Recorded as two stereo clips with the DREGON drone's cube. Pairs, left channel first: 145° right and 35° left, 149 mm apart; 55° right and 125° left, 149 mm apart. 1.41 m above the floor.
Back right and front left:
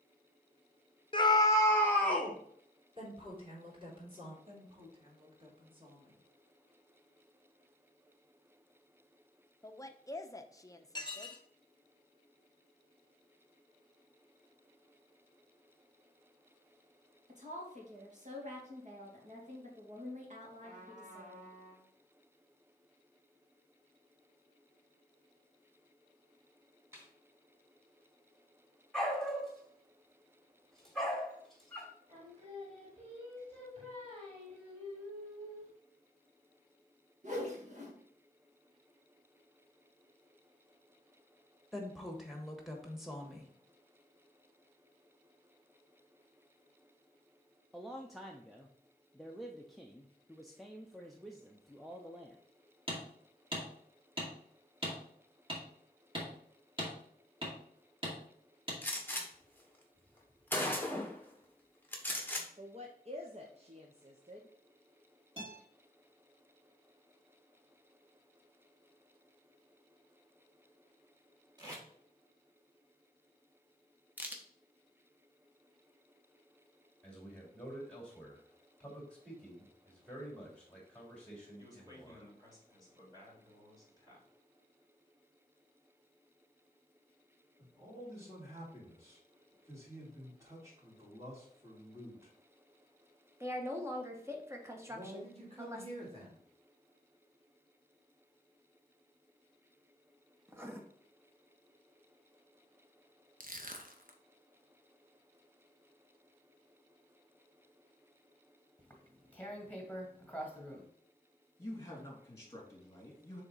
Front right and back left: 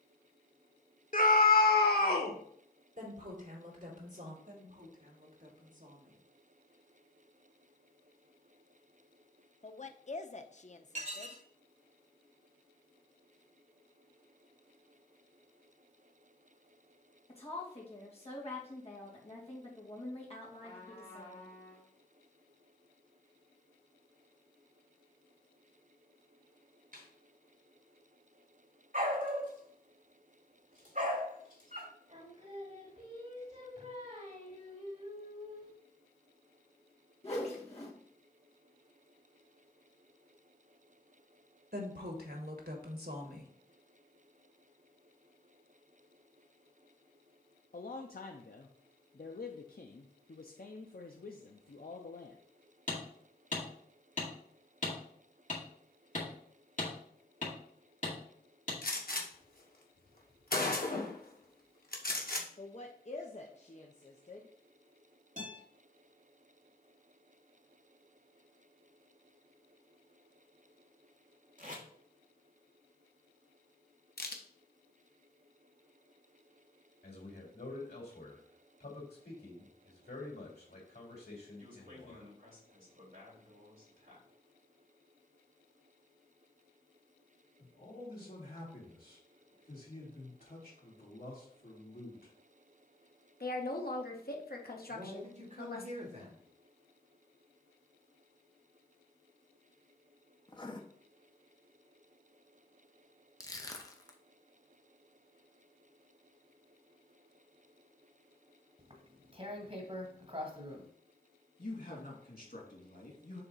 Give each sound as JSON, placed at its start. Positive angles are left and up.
{"t": 1.1, "sound": "a scream", "azimuth_deg": -85, "distance_m": 0.8}
{"t": 3.0, "sound": "a woman speaking", "azimuth_deg": 90, "distance_m": 3.5}
{"t": 4.5, "sound": "a woman speaking", "azimuth_deg": 90, "distance_m": 1.8}
{"t": 9.6, "sound": "a woman speaking", "azimuth_deg": -80, "distance_m": 0.6}
{"t": 10.9, "sound": "dishes clattering", "azimuth_deg": 155, "distance_m": 0.8}
{"t": 17.3, "sound": "a woman speaking", "azimuth_deg": -5, "distance_m": 2.5}
{"t": 20.6, "sound": "a trumpet", "azimuth_deg": 0, "distance_m": 2.5}
{"t": 26.9, "sound": "a snare drum", "azimuth_deg": 105, "distance_m": 3.0}
{"t": 28.9, "sound": "a dog barking", "azimuth_deg": 130, "distance_m": 1.6}
{"t": 32.1, "sound": "singing", "azimuth_deg": 80, "distance_m": 4.0}
{"t": 37.2, "sound": "a whoosh", "azimuth_deg": -5, "distance_m": 1.6}
{"t": 41.7, "sound": "a woman speaking", "azimuth_deg": 125, "distance_m": 1.4}
{"t": 47.7, "sound": "a man speaking", "azimuth_deg": -55, "distance_m": 0.6}
{"t": 52.9, "sound": "hammering", "azimuth_deg": -20, "distance_m": 2.0}
{"t": 58.8, "sound": "a gunshot", "azimuth_deg": -70, "distance_m": 1.2}
{"t": 62.6, "sound": "a woman speaking", "azimuth_deg": -15, "distance_m": 0.7}
{"t": 65.4, "sound": "a guitar", "azimuth_deg": 90, "distance_m": 4.0}
{"t": 71.6, "sound": "tape being pulled", "azimuth_deg": 100, "distance_m": 1.6}
{"t": 74.2, "sound": "a crack", "azimuth_deg": -45, "distance_m": 1.0}
{"t": 77.0, "sound": "a man speaking", "azimuth_deg": -60, "distance_m": 3.0}
{"t": 81.6, "sound": "a man speaking", "azimuth_deg": 100, "distance_m": 3.5}
{"t": 87.6, "sound": "a man speaking", "azimuth_deg": -35, "distance_m": 3.0}
{"t": 93.4, "sound": "a woman speaking", "azimuth_deg": -40, "distance_m": 1.2}
{"t": 94.9, "sound": "a man speaking", "azimuth_deg": 85, "distance_m": 3.0}
{"t": 100.5, "sound": "writing", "azimuth_deg": -25, "distance_m": 0.8}
{"t": 103.4, "sound": "crushing", "azimuth_deg": 10, "distance_m": 0.8}
{"t": 108.8, "sound": "tearing paper", "azimuth_deg": 145, "distance_m": 1.5}
{"t": 111.6, "sound": "a man speaking", "azimuth_deg": -75, "distance_m": 2.5}